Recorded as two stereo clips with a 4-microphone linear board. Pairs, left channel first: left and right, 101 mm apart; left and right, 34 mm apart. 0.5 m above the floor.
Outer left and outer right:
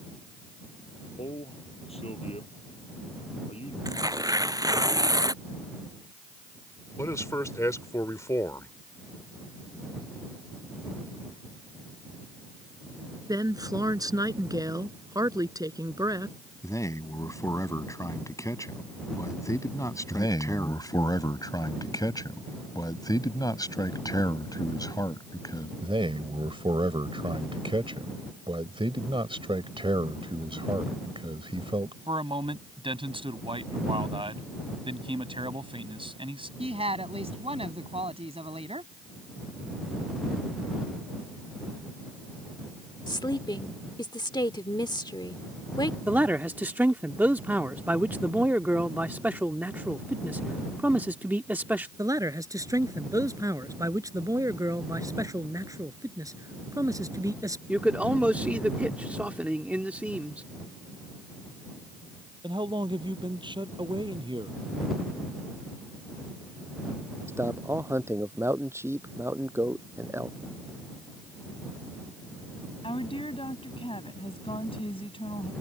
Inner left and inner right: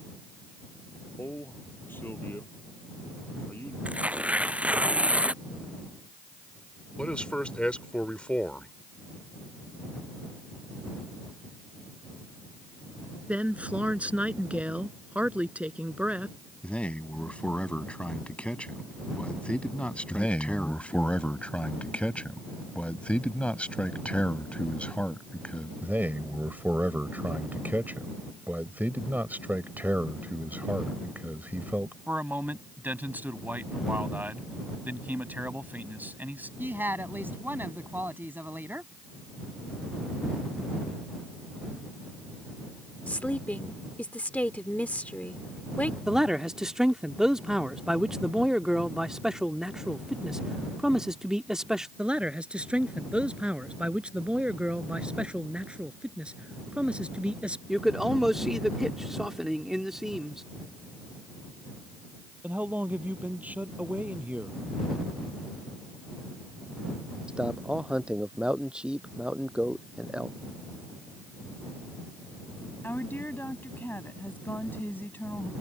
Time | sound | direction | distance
1.2 | a man speaking | 85° left | ?
3.9 | tearing paper | 35° right (ahead or behind) | ?
7.0 | a man speaking | 30° left (ahead or behind) | ?
13.3 | a woman speaking | 35° right (ahead or behind) | ?
16.6 | a man speaking | 30° left (ahead or behind) | ?
20.1 | a man speaking | 40° left (ahead or behind) | ?
25.8 | a man speaking | 60° right (ahead or behind) | ?
32.1 | a man speaking | 60° right (ahead or behind) | ?
36.6 | a woman speaking | 75° right (ahead or behind) | ?
43.1 | a woman speaking | 45° left (ahead or behind) | ?
46.1 | a man speaking | 20° right (ahead or behind) | ?
52.0 | a man speaking | 35° right (ahead or behind) | ?
57.7 | a man speaking | 15° right (ahead or behind) | ?
62.4 | a man speaking | 50° right (ahead or behind) | ?
67.3 | a man speaking | 25° right (ahead or behind) | ?
72.8 | a woman speaking | 65° left (ahead or behind) | ?